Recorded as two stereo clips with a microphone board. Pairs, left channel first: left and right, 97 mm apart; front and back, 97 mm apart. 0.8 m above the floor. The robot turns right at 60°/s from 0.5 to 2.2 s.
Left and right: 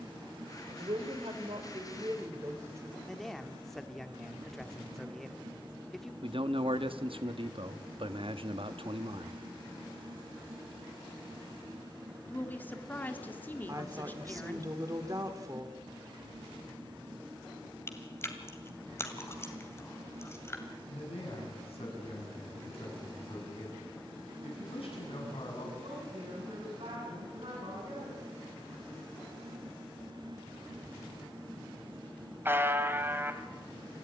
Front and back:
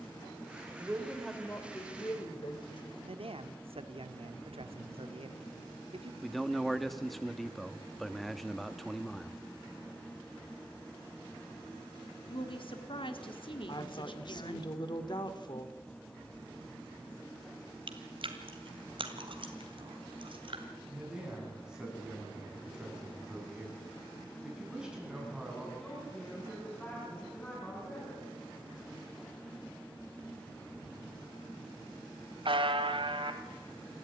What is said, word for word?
Women have not experienced. Madame, said the young man, addressing Sophia. If you... We don't know our distance from the depot, but imagine about twenty miles. Will be surprised to see me I thought you seemed a little doubtful. Madame, said the young man, addressing Sophia. If you wish to know how I love Sophia, then the fact is the time I get it.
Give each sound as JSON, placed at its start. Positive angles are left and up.
{"t": 0.7, "sound": "a woman speaking", "azimuth_deg": -120, "distance_m": 2.5}
{"t": 3.0, "sound": "a man speaking", "azimuth_deg": 175, "distance_m": 1.5}
{"t": 6.2, "sound": "a man speaking", "azimuth_deg": -90, "distance_m": 1.1}
{"t": 12.3, "sound": "a woman speaking", "azimuth_deg": 20, "distance_m": 2.0}
{"t": 13.7, "sound": "a woman speaking", "azimuth_deg": -35, "distance_m": 1.8}
{"t": 17.9, "sound": "chewing", "azimuth_deg": 155, "distance_m": 2.0}
{"t": 20.9, "sound": "a man speaking", "azimuth_deg": 100, "distance_m": 7.5}
{"t": 25.8, "sound": "a woman speaking", "azimuth_deg": -75, "distance_m": 7.5}
{"t": 32.5, "sound": "a buzzer", "azimuth_deg": -155, "distance_m": 1.6}